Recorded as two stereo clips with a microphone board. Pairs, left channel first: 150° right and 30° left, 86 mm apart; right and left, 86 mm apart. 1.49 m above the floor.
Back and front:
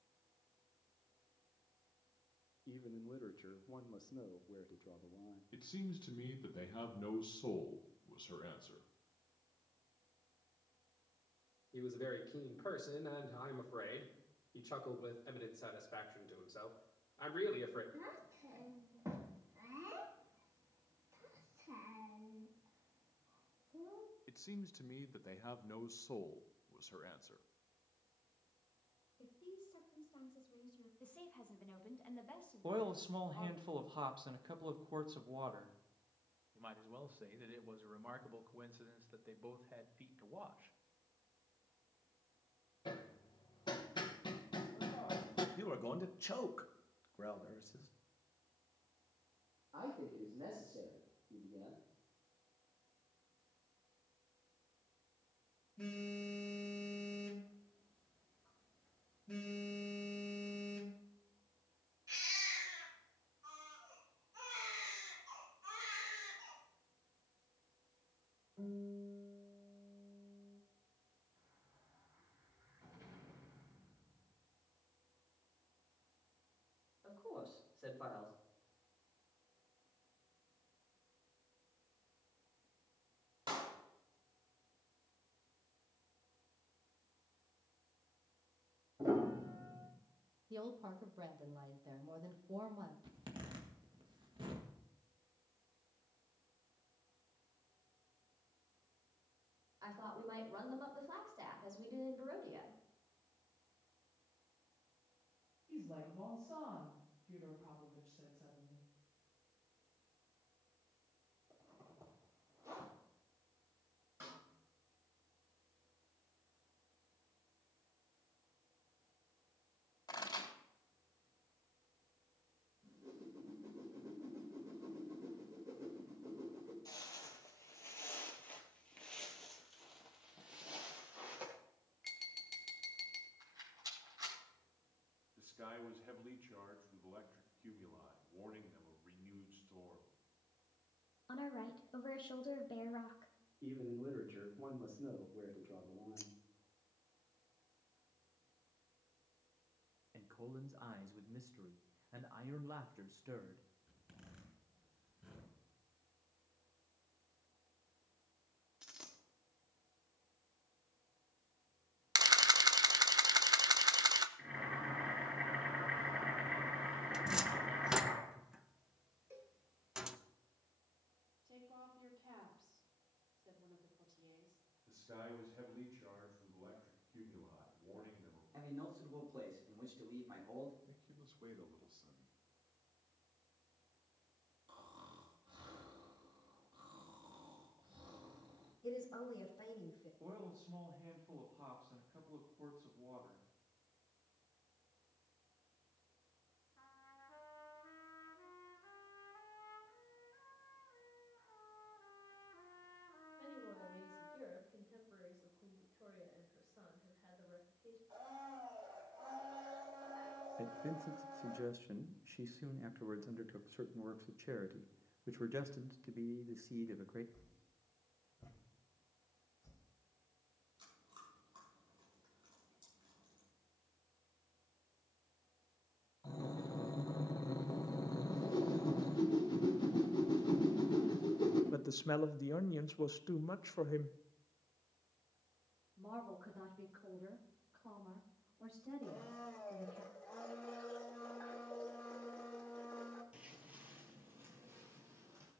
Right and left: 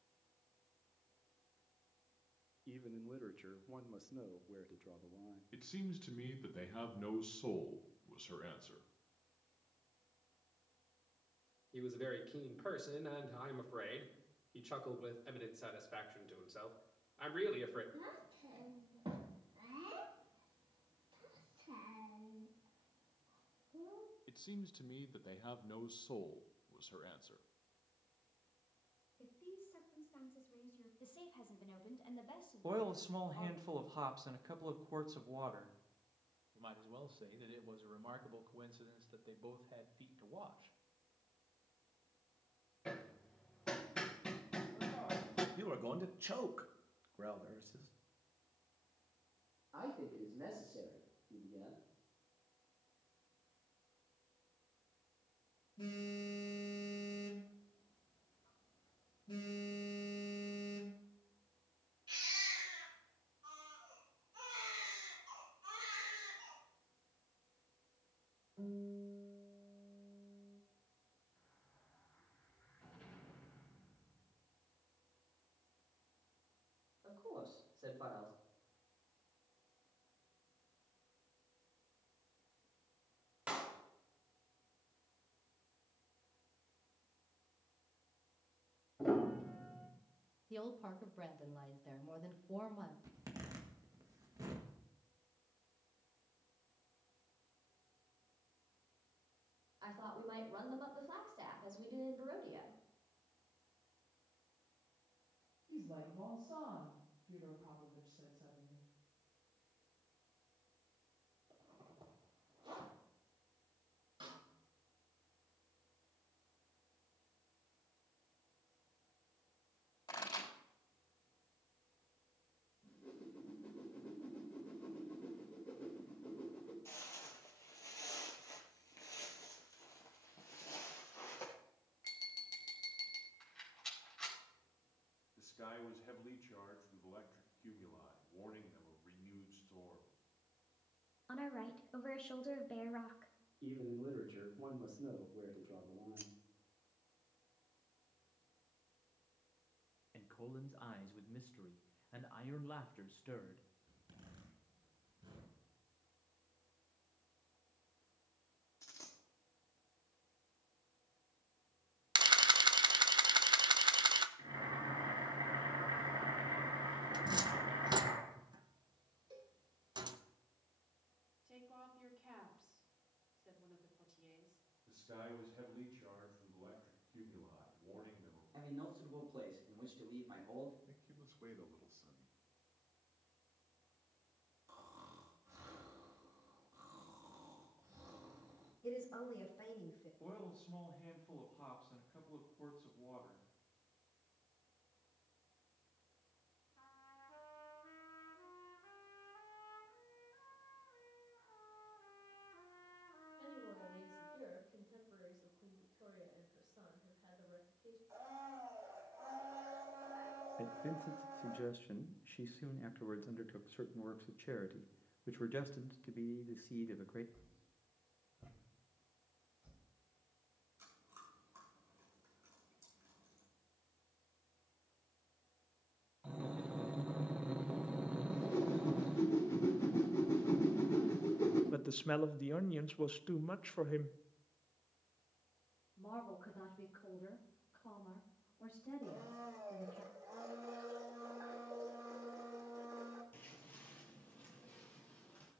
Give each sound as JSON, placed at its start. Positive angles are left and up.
{"t": 2.7, "sound": "a man speaking", "azimuth_deg": 175, "distance_m": 0.7}
{"t": 5.5, "sound": "a man speaking", "azimuth_deg": -170, "distance_m": 1.0}
{"t": 11.7, "sound": "a man speaking", "azimuth_deg": 175, "distance_m": 2.0}
{"t": 17.9, "sound": "a child speaking", "azimuth_deg": 80, "distance_m": 2.5}
{"t": 24.3, "sound": "a man speaking", "azimuth_deg": -105, "distance_m": 0.6}
{"t": 29.2, "sound": "a woman speaking", "azimuth_deg": -150, "distance_m": 2.5}
{"t": 31.0, "sound": "a woman speaking", "azimuth_deg": -80, "distance_m": 1.7}
{"t": 32.6, "sound": "a man speaking", "azimuth_deg": 50, "distance_m": 1.1}
{"t": 36.5, "sound": "a man speaking", "azimuth_deg": 100, "distance_m": 1.0}
{"t": 42.9, "sound": "hammering", "azimuth_deg": -170, "distance_m": 1.2}
{"t": 45.6, "sound": "a man speaking", "azimuth_deg": 150, "distance_m": 1.2}
{"t": 49.7, "sound": "a man speaking", "azimuth_deg": 35, "distance_m": 2.5}
{"t": 55.8, "sound": "a phone buzzing", "azimuth_deg": -75, "distance_m": 2.5}
{"t": 62.1, "sound": "a baby crying", "azimuth_deg": 70, "distance_m": 6.5}
{"t": 68.6, "sound": "a guitar", "azimuth_deg": 60, "distance_m": 5.5}
{"t": 71.3, "sound": "an explosion", "azimuth_deg": -15, "distance_m": 6.0}
{"t": 77.0, "sound": "a man speaking", "azimuth_deg": 110, "distance_m": 4.0}
{"t": 83.5, "sound": "a clap", "azimuth_deg": 15, "distance_m": 4.0}
{"t": 89.0, "sound": "a piano", "azimuth_deg": -5, "distance_m": 3.0}
{"t": 90.5, "sound": "a woman speaking", "azimuth_deg": 0, "distance_m": 1.6}
{"t": 93.0, "sound": "a zipper", "azimuth_deg": 45, "distance_m": 1.7}
{"t": 99.8, "sound": "a woman speaking", "azimuth_deg": 65, "distance_m": 4.5}
{"t": 105.7, "sound": "a woman speaking", "azimuth_deg": 80, "distance_m": 6.5}
{"t": 111.5, "sound": "a zipper", "azimuth_deg": 75, "distance_m": 4.0}
{"t": 114.2, "sound": "a snare drum", "azimuth_deg": 85, "distance_m": 7.5}
{"t": 120.1, "sound": "a pop", "azimuth_deg": -115, "distance_m": 4.0}
{"t": 122.8, "sound": "a whoosh", "azimuth_deg": -20, "distance_m": 3.0}
{"t": 126.8, "sound": "footsteps", "azimuth_deg": -135, "distance_m": 2.5}
{"t": 132.0, "sound": "tapping", "azimuth_deg": -65, "distance_m": 1.7}
{"t": 133.4, "sound": "a rattle", "azimuth_deg": -5, "distance_m": 5.0}
{"t": 135.4, "sound": "a man speaking", "azimuth_deg": -35, "distance_m": 2.5}
{"t": 141.3, "sound": "a woman speaking", "azimuth_deg": -165, "distance_m": 1.0}
{"t": 143.6, "sound": "a man speaking", "azimuth_deg": 85, "distance_m": 3.5}
{"t": 146.2, "sound": "scissors", "azimuth_deg": 155, "distance_m": 0.7}
{"t": 150.1, "sound": "a man speaking", "azimuth_deg": -20, "distance_m": 0.7}
{"t": 153.9, "sound": "a zipper", "azimuth_deg": 105, "distance_m": 6.5}
{"t": 158.8, "sound": "a dropped coin", "azimuth_deg": -50, "distance_m": 1.4}
{"t": 162.2, "sound": "a camera shutter", "azimuth_deg": 65, "distance_m": 0.5}
{"t": 164.4, "sound": "boiling", "azimuth_deg": 105, "distance_m": 6.5}
{"t": 167.1, "sound": "a cupboard door", "azimuth_deg": 110, "distance_m": 0.7}
{"t": 169.3, "sound": "a cowbell", "azimuth_deg": 85, "distance_m": 3.0}
{"t": 171.4, "sound": "a woman speaking", "azimuth_deg": 10, "distance_m": 4.0}
{"t": 174.9, "sound": "a man speaking", "azimuth_deg": 70, "distance_m": 3.5}
{"t": 178.5, "sound": "a man speaking", "azimuth_deg": 70, "distance_m": 4.0}
{"t": 180.9, "sound": "a man speaking", "azimuth_deg": 35, "distance_m": 1.9}
{"t": 184.7, "sound": "snoring", "azimuth_deg": 40, "distance_m": 2.5}
{"t": 188.8, "sound": "a woman speaking", "azimuth_deg": -145, "distance_m": 3.0}
{"t": 190.2, "sound": "a man speaking", "azimuth_deg": -15, "distance_m": 2.0}
{"t": 196.8, "sound": "a trumpet", "azimuth_deg": -105, "distance_m": 3.5}
{"t": 203.4, "sound": "a woman speaking", "azimuth_deg": 85, "distance_m": 6.0}
{"t": 208.1, "sound": "a blender", "azimuth_deg": 40, "distance_m": 7.0}
{"t": 210.6, "sound": "a man speaking", "azimuth_deg": -25, "distance_m": 0.9}
{"t": 217.3, "sound": "a whoosh", "azimuth_deg": 160, "distance_m": 2.5}
{"t": 220.8, "sound": "chewing", "azimuth_deg": 35, "distance_m": 5.5}
{"t": 226.2, "sound": "breathing", "azimuth_deg": 165, "distance_m": 0.8}
{"t": 228.3, "sound": "a whoosh", "azimuth_deg": -140, "distance_m": 3.0}
{"t": 231.7, "sound": "a woman speaking", "azimuth_deg": -160, "distance_m": 0.5}
{"t": 236.0, "sound": "a woman speaking", "azimuth_deg": -35, "distance_m": 5.0}
{"t": 239.0, "sound": "a blender", "azimuth_deg": 135, "distance_m": 2.5}
{"t": 243.3, "sound": "footsteps", "azimuth_deg": -35, "distance_m": 1.9}